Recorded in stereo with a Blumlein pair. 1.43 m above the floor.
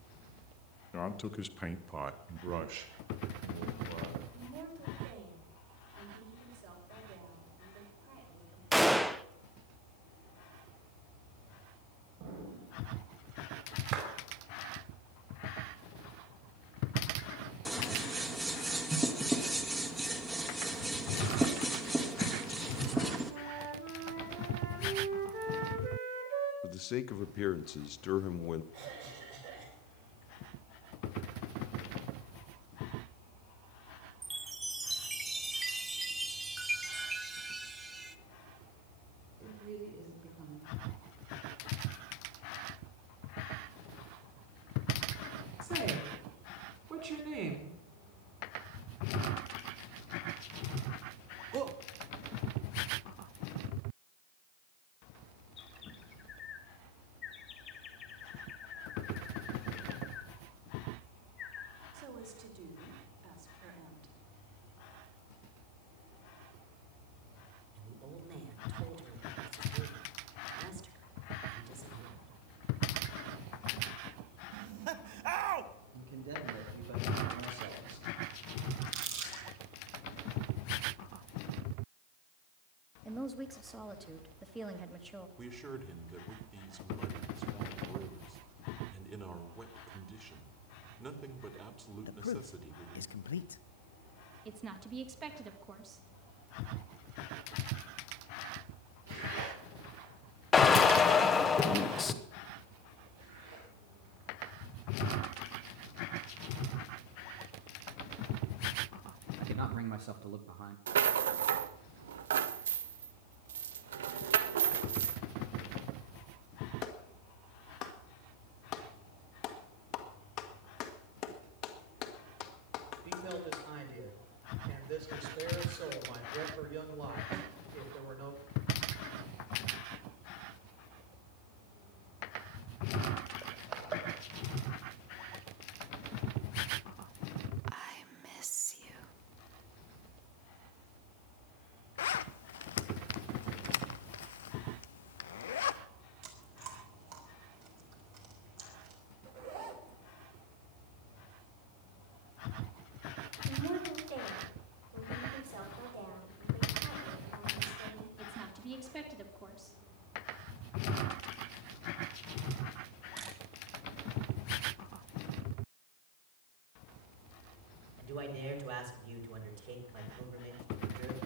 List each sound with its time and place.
0.9 s a man speaking: 25° left, 1.5 m; by 4.2 s 80° right, 2.5 m
4.3 s a woman speaking: 50° right, 6 m
8.7 s a gunshot: straight ahead, 0.7 m
12.2 s an explosion: 50° right, 8.5 m
13.9 s a clap: 40° right, 4.5 m
17.6 s scissors: 10° right, 1.9 m
23.3 s a flute: 50° right, 3 m
26.6 s a man speaking: 35° left, 0.9 m
28.7 s a cough: 50° right, 9 m
34.2 s a chime: 10° right, 1.0 m
39.4 s a woman speaking: 30° right, 4.5 m
45.6 s a woman speaking: 30° right, 4.5 m
51.5 s a shout: 30° right, 1.1 m
55.6 s a bird: 25° left, 1.7 m
61.9 s a woman speaking: 45° right, 4 m
67.8 s a woman speaking: 40° right, 4.5 m
74.5 s laughter: 50° right, 1.2 m
75.9 s a man speaking: 60° right, 3.5 m
78.8 s crumpling: 50° right, 4 m
83.0 s a woman speaking: 10° right, 2 m
85.4 s a man speaking: 15° right, 2.5 m
92.0 s a man speaking: 65° left, 0.5 m
94.5 s a woman speaking: 25° right, 2 m
99.1 s footsteps: 65° right, 8.5 m
100.5 s a drill: 15° left, 1.2 m
103.2 s footsteps: 65° right, 5.5 m
109.4 s a man speaking: 55° right, 1.4 m
110.9 s a rattle: 60° right, 0.6 m
116.8 s a clap: 35° left, 1.5 m
123.0 s a man speaking: 55° right, 5 m
127.3 s a snare drum: 35° right, 2 m
133.4 s crushing: 30° right, 3.5 m
137.7 s whispering: 30° right, 1.3 m
142.0 s a zipper: 65° left, 0.5 m
146.2 s chewing: 45° right, 3.5 m
149.2 s a zipper: 50° right, 2 m
153.5 s a woman speaking: 65° right, 6 m
158.2 s a woman speaking: 20° right, 2.5 m
163.2 s a camera shutter: 30° right, 2.5 m
168.0 s a man speaking: 55° right, 4.5 m